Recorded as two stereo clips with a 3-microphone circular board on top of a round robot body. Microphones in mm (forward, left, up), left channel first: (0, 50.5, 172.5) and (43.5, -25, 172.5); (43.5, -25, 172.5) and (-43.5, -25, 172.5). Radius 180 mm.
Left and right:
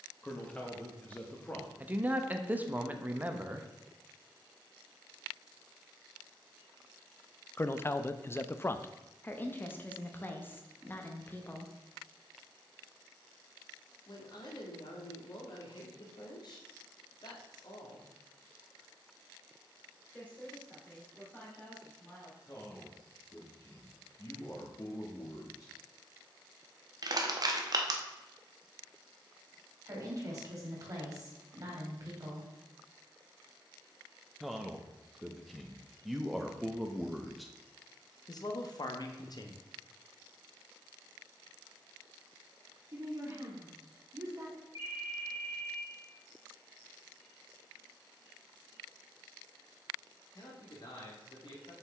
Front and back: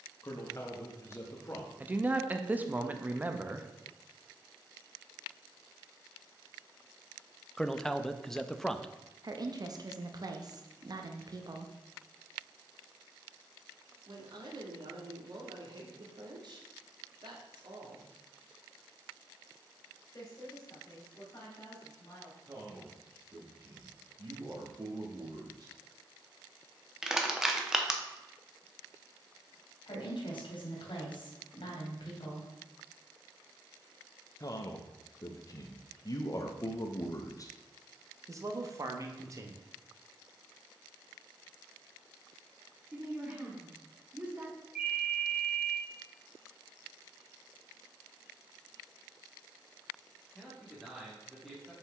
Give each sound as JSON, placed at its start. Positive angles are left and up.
{"t": 0.2, "sound": "a man speaking", "azimuth_deg": 50, "distance_m": 1.0}
{"t": 1.8, "sound": "a man speaking", "azimuth_deg": -120, "distance_m": 0.8}
{"t": 7.6, "sound": "a man speaking", "azimuth_deg": 80, "distance_m": 0.6}
{"t": 9.2, "sound": "a woman speaking", "azimuth_deg": 180, "distance_m": 0.9}
{"t": 14.1, "sound": "a woman speaking", "azimuth_deg": 150, "distance_m": 1.8}
{"t": 20.1, "sound": "a woman speaking", "azimuth_deg": 50, "distance_m": 2.5}
{"t": 22.5, "sound": "a man speaking", "azimuth_deg": 155, "distance_m": 1.6}
{"t": 27.0, "sound": "crushing", "azimuth_deg": -95, "distance_m": 0.9}
{"t": 29.9, "sound": "a woman speaking", "azimuth_deg": -10, "distance_m": 2.5}
{"t": 34.4, "sound": "a man speaking", "azimuth_deg": 30, "distance_m": 0.7}
{"t": 38.3, "sound": "a man speaking", "azimuth_deg": 140, "distance_m": 1.0}
{"t": 42.9, "sound": "a woman speaking", "azimuth_deg": -115, "distance_m": 2.5}
{"t": 44.8, "sound": "a ringtone", "azimuth_deg": 100, "distance_m": 1.7}
{"t": 50.4, "sound": "a man speaking", "azimuth_deg": 90, "distance_m": 1.4}